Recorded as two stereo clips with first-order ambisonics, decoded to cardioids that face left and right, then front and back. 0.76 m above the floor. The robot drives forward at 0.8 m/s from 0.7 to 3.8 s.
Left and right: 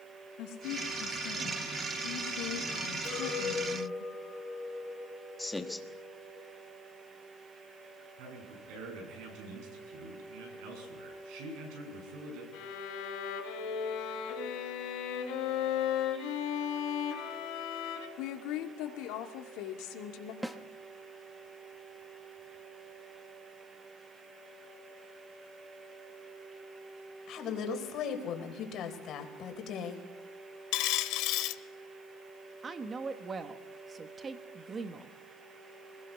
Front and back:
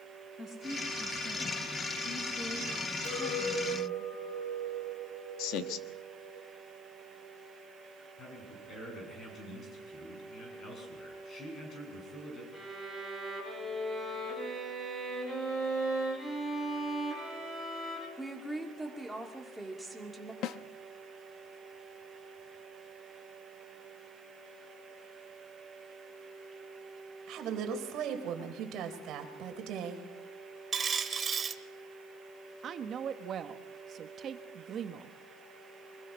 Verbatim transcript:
Six. Having prepared at Hampton Institute and elsewhere, she entered the Philadelphia. We agreed that the awful fate seemed to look. I have a little slave woman who does that by the day. I know it well, so take Glimo.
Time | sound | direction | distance
0.4 | a woman speaking | 65° left | 6 m
3.0 | a clink | 25° left | 8 m
5.4 | a man speaking | 5° left | 1.3 m
8.2 | a man speaking | 65° right | 8 m
12.5 | a violin | 85° left | 5 m
18.2 | a woman speaking | 95° left | 2.5 m
20.4 | a snare drum | 5° right | 0.9 m
27.3 | a woman speaking | 140° left | 4 m
30.7 | a dropped coin | 115° left | 0.9 m
32.6 | a woman speaking | 145° right | 1.0 m